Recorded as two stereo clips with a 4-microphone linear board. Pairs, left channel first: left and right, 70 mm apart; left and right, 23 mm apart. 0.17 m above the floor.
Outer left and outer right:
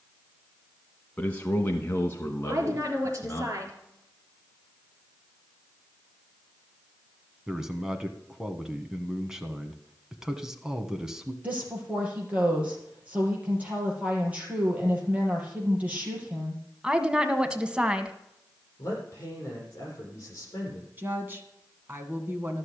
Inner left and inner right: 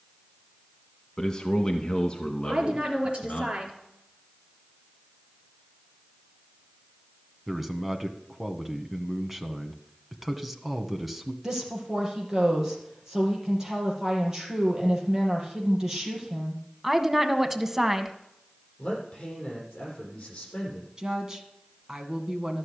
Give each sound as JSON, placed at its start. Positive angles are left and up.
{"t": 1.2, "sound": "a man speaking", "side_deg": 20, "distance_m": 1.2}
{"t": 2.5, "sound": "a woman speaking", "side_deg": -45, "distance_m": 3.5}
{"t": 7.5, "sound": "a man speaking", "side_deg": -5, "distance_m": 1.4}
{"t": 11.4, "sound": "a woman speaking", "side_deg": -20, "distance_m": 4.5}
{"t": 16.8, "sound": "a woman speaking", "side_deg": -10, "distance_m": 1.1}
{"t": 18.8, "sound": "a man speaking", "side_deg": 40, "distance_m": 6.5}
{"t": 21.0, "sound": "a woman speaking", "side_deg": -25, "distance_m": 1.8}